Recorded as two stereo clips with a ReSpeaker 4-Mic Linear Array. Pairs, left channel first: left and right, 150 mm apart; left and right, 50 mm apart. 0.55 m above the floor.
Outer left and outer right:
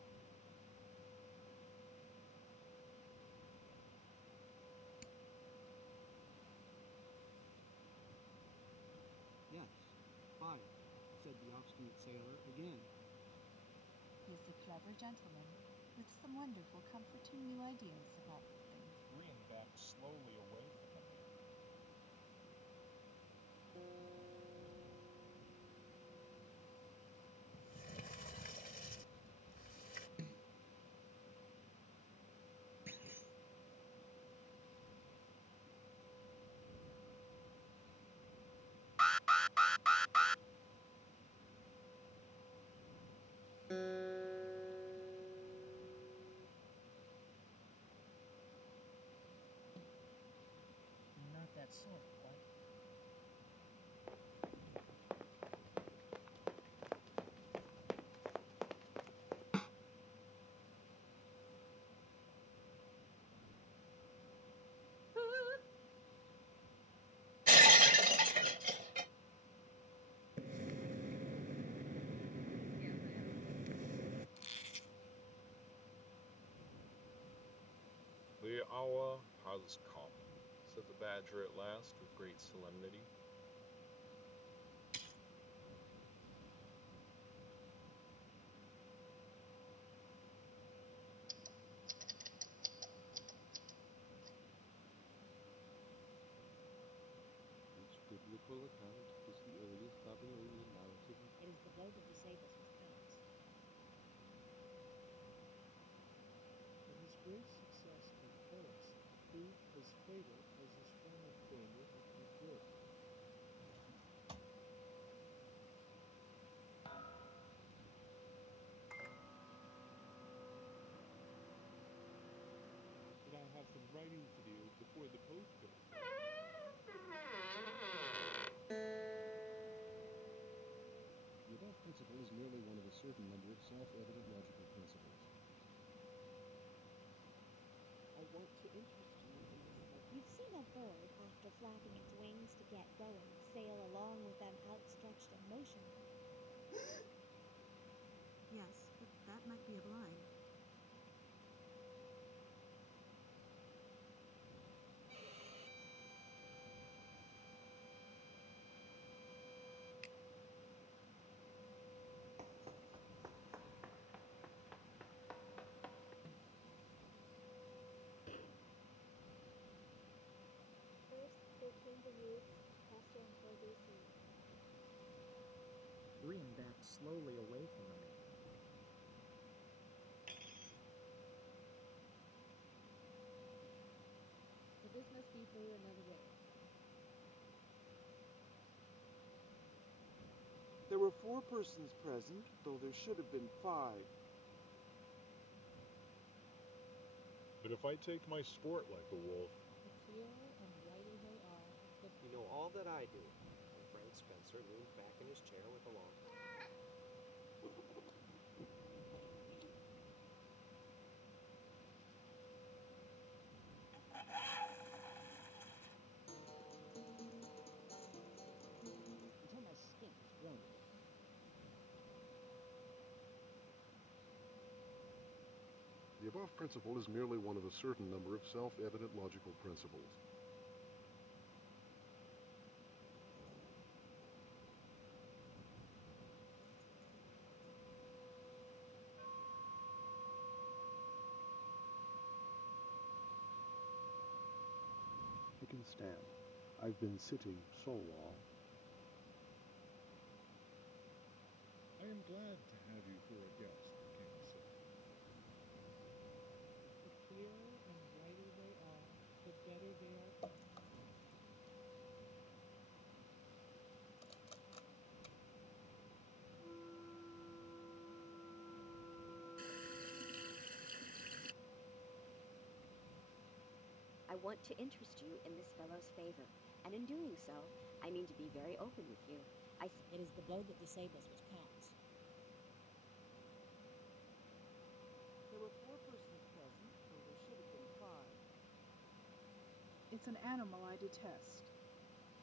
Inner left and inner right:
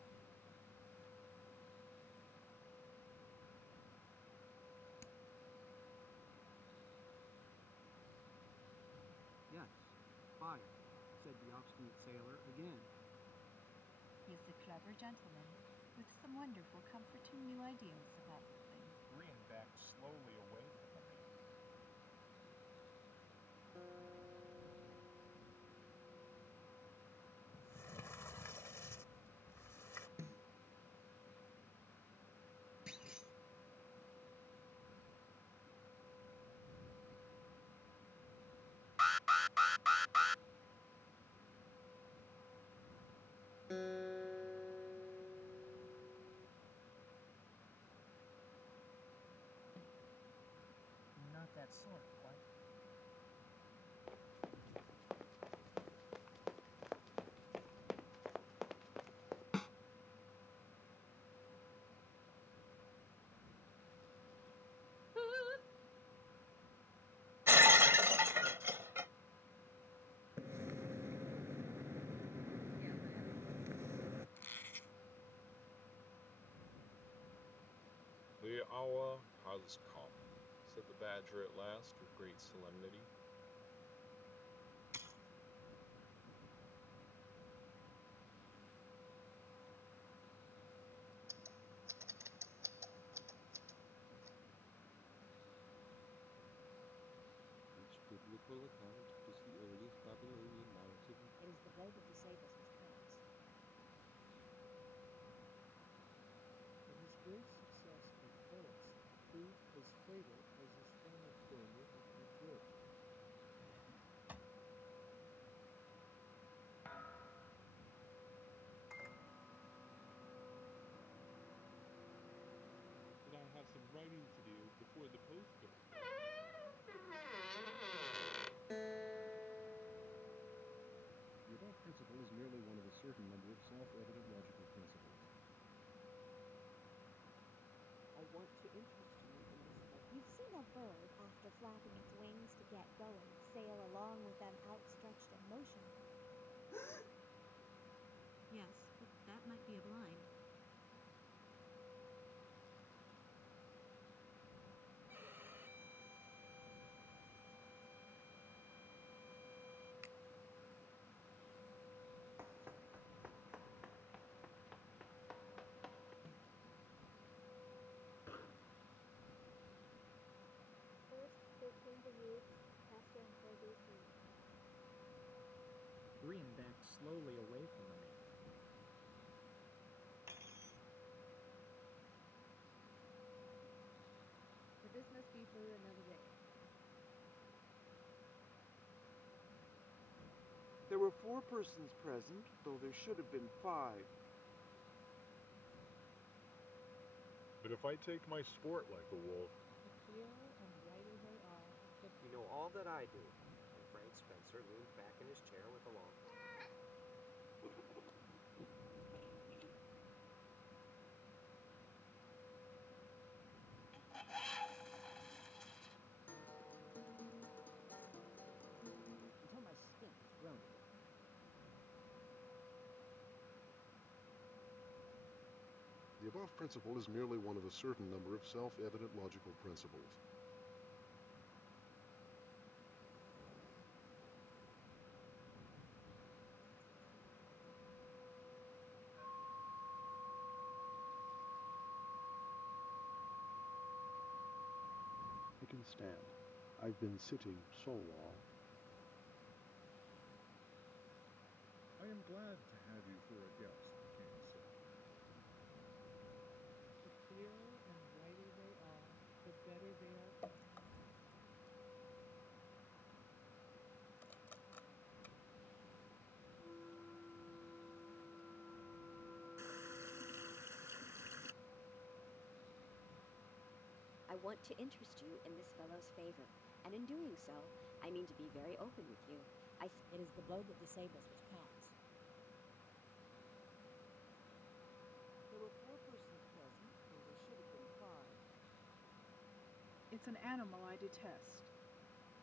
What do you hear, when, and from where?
5.0 s hammering: 80° left
9.5 s a man speaking: 50° right (ahead or behind)
14.3 s a woman speaking: 30° right (ahead or behind)
19.1 s a man speaking: 45° right (ahead or behind)
23.8 s a guitar: 65° right (ahead or behind)
27.5 s a sliding door: 70° left (ahead or behind)
30.2 s a snare drum: 80° right
32.9 s a clunk: 15° right (ahead or behind)
39.0 s an alarm: 5° left (ahead or behind)
43.7 s a guitar: 5° left (ahead or behind)
49.8 s a snare drum: 40° left (ahead or behind)
51.2 s a man speaking: 75° left (ahead or behind)
54.1 s running footsteps: 15° right (ahead or behind); by 59.4 s centre (ahead or behind)
59.5 s a snare drum: 5° left (ahead or behind)
65.2 s singing: 15° right (ahead or behind)
67.5 s breaking glass: 65° right (ahead or behind)
70.4 s a splash: 75° right (ahead or behind)
74.4 s a squeak: 50° left (ahead or behind)
78.4 s a man speaking: 5° right (ahead or behind)
84.9 s a splash: 80° right
91.3 s scissors: 65° right (ahead or behind)
97.8 s a man speaking: 10° right (ahead or behind)
101.4 s a woman speaking: 65° right (ahead or behind)
106.9 s a man speaking: 55° right (ahead or behind)
113.6 s a drawer: 40° right (ahead or behind)
116.8 s a thud: 35° left (ahead or behind)
118.9 s a microwave: 5° right (ahead or behind)
123.2 s a man speaking: 15° right (ahead or behind)
125.9 s a squeak: 10° left (ahead or behind)
128.7 s a guitar: 5° left (ahead or behind)
131.5 s a man speaking: 40° right (ahead or behind)
138.2 s a woman speaking: 65° right (ahead or behind)
140.1 s a woman speaking: 50° right (ahead or behind)
146.7 s a gasp: 60° left (ahead or behind)
148.5 s a woman speaking: 20° right (ahead or behind)
155.1 s a violin: 50° right (ahead or behind)
160.0 s a finger snap: 75° right (ahead or behind)
162.4 s running footsteps: 55° right (ahead or behind); by 166.2 s 10° left (ahead or behind)
166.2 s a snare drum: 10° right (ahead or behind)
168.3 s knocking: 65° left (ahead or behind)
171.1 s a woman speaking: 45° left (ahead or behind)
176.2 s a man speaking: 25° right (ahead or behind)
180.3 s cutlery clinking: 70° right (ahead or behind)
184.8 s a woman speaking: 35° left (ahead or behind)
190.9 s a woman speaking: 40° right (ahead or behind)
197.6 s a man speaking: 45° left (ahead or behind)
199.8 s a woman speaking: 40° left (ahead or behind)
202.2 s a man speaking: 55° right (ahead or behind)
206.2 s a cat meowing: 5° left (ahead or behind)
207.6 s writing: 30° left (ahead or behind)
213.9 s a bird: 15° left (ahead or behind)
216.3 s a guitar: 40° left (ahead or behind)
219.4 s a man speaking: 55° right (ahead or behind)
226.2 s a man speaking: 10° right (ahead or behind)
233.0 s a cupboard door: 40° right (ahead or behind)
239.2 s a flute: 65° right (ahead or behind)
245.6 s a man speaking: 20° left (ahead or behind)
252.0 s a man speaking: 65° right (ahead or behind)
257.0 s a woman speaking: 45° right (ahead or behind)
260.4 s dripping: 45° left (ahead or behind)
266.6 s a flute: 10° left (ahead or behind)
269.6 s a running tap: 80° right
274.3 s a woman speaking: 5° left (ahead or behind)
280.1 s a woman speaking: 45° right (ahead or behind)
285.5 s a woman speaking: 5° left (ahead or behind)
290.1 s a woman speaking: 30° right (ahead or behind)